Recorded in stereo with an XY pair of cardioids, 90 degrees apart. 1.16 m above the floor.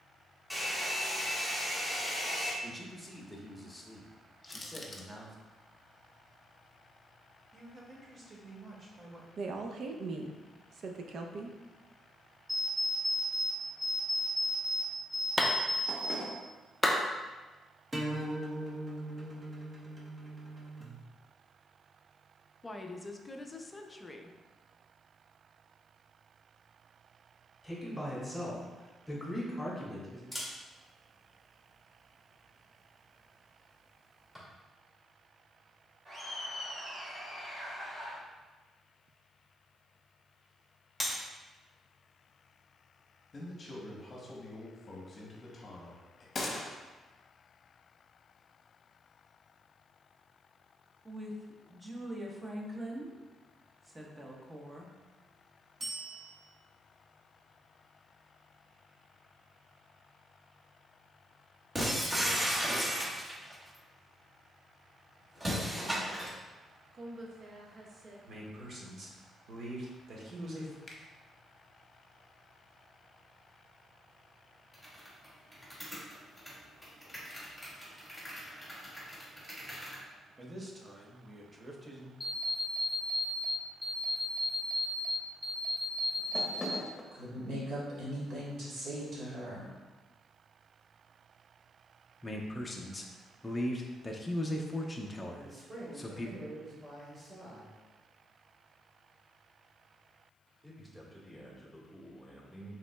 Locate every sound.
0.5 s a hair dryer: 5° left, 2.0 m
2.6 s a man speaking: 5° left, 1.0 m
4.4 s crushing: 25° left, 0.7 m
7.5 s a woman speaking: 50° right, 1.6 m
9.4 s a woman speaking: 60° right, 0.6 m
12.5 s an alarm clock: 10° right, 1.6 m
15.4 s a clap: straight ahead, 0.7 m
17.9 s a guitar: 20° right, 0.8 m
22.6 s a woman speaking: 25° left, 0.5 m
27.6 s a man speaking: 5° left, 2.0 m
30.3 s a camera shutter: 10° right, 2.0 m
36.0 s laughter: 55° right, 1.6 m
41.0 s breaking glass: 5° right, 1.8 m
43.3 s a man speaking: 35° left, 0.9 m
46.4 s a gunshot: 45° left, 0.8 m
51.0 s a woman speaking: 20° right, 0.9 m
55.8 s a bell: 40° right, 1.4 m
61.8 s breaking glass: 25° right, 1.3 m
66.9 s a woman speaking: 50° right, 1.0 m
68.3 s a man speaking: 60° right, 1.3 m
70.9 s a finger snap: 30° left, 1.0 m
74.7 s typing on a keyboard: straight ahead, 1.8 m
80.4 s a man speaking: 25° right, 0.9 m
82.2 s an alarm clock: 15° left, 1.1 m
87.1 s a woman speaking: 60° right, 1.8 m
92.2 s a man speaking: 15° left, 0.5 m
95.3 s a man speaking: 35° right, 1.5 m
100.6 s a man speaking: 15° right, 1.6 m